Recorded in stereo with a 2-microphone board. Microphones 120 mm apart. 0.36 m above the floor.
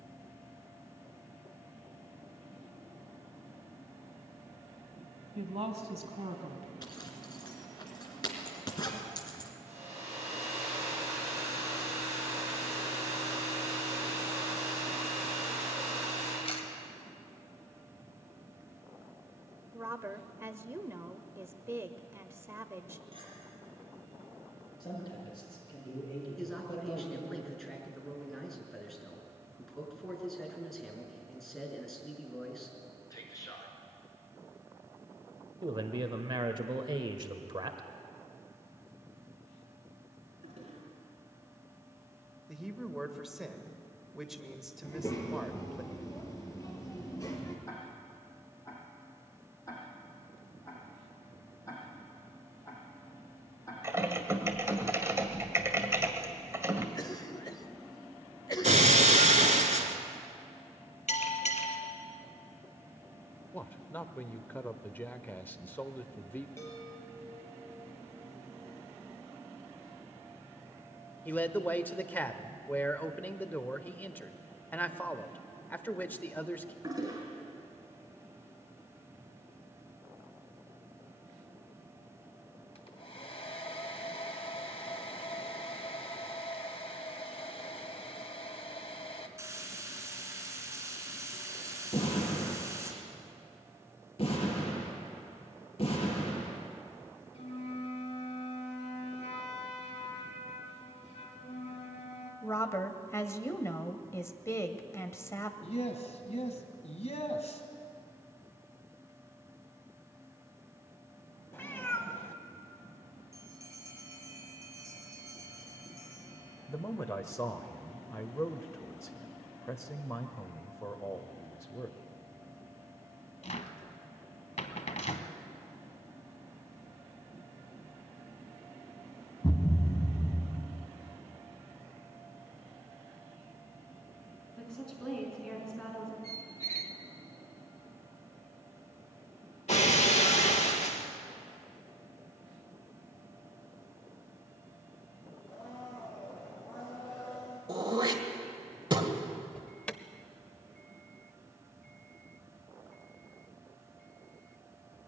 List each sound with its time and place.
5.3 s a woman speaking: 65° right (ahead or behind), 2.5 m; by 6.7 s 70° right (ahead or behind), 3 m
6.8 s a zipper: 35° left (ahead or behind), 2.5 m
9.7 s a hair dryer: 15° right (ahead or behind), 9.5 m
16.4 s a camera shutter: 55° left (ahead or behind), 2.5 m
19.7 s a woman speaking: 20° right (ahead or behind), 1.0 m
23.1 s a clink: 45° right (ahead or behind), 7 m
24.8 s a man speaking: 35° left (ahead or behind), 8 m
26.4 s a man speaking: centre (ahead or behind), 4.5 m
33.1 s a man speaking: 30° left (ahead or behind), 4 m
35.6 s a man speaking: 40° right (ahead or behind), 1.1 m
40.4 s a toilet flushing: 70° right (ahead or behind), 4.5 m
42.5 s a man speaking: 5° right (ahead or behind), 1.7 m
44.8 s a child speaking: 25° left (ahead or behind), 4.5 m
47.7 s ticking: 25° left (ahead or behind), 6 m
53.8 s typing on a keyboard: 25° right (ahead or behind), 1.7 m
57.0 s a cough: 35° left (ahead or behind), 1.4 m
58.6 s breaking glass: 80° right, 1.9 m
61.1 s a bell: 85° left, 2 m
63.5 s a man speaking: 15° left (ahead or behind), 0.8 m
66.6 s a chime: 25° left (ahead or behind), 4.5 m
71.2 s a man speaking: 15° left (ahead or behind), 1.0 m
76.8 s a toilet flushing: 35° right (ahead or behind), 4 m
82.8 s a hair dryer: 55° left (ahead or behind), 1.5 m
89.4 s frying: 25° right (ahead or behind), 3 m
91.9 s an explosion: 50° left (ahead or behind), 5.5 m
97.3 s a flute: 65° left (ahead or behind), 4 m
102.4 s a woman speaking: 25° left (ahead or behind), 1.4 m
105.6 s a man speaking: 65° left (ahead or behind), 2.5 m
111.5 s a cat meowing: 20° left (ahead or behind), 1.3 m
113.3 s a bell: 25° right (ahead or behind), 6 m
116.7 s a man speaking: 25° left (ahead or behind), 1.0 m
123.4 s a cupboard door: 75° left (ahead or behind), 1.3 m
129.4 s a thud: 40° left (ahead or behind), 1.2 m
134.6 s a woman speaking: 5° left (ahead or behind), 5 m
136.2 s a squeak: 25° left (ahead or behind), 1.6 m
139.7 s breaking glass: 70° left (ahead or behind), 2.5 m
145.5 s a blender: 20° left (ahead or behind), 7 m
147.7 s throat clearing: 40° right (ahead or behind), 1.9 m
149.6 s an alarm: 10° left (ahead or behind), 0.7 m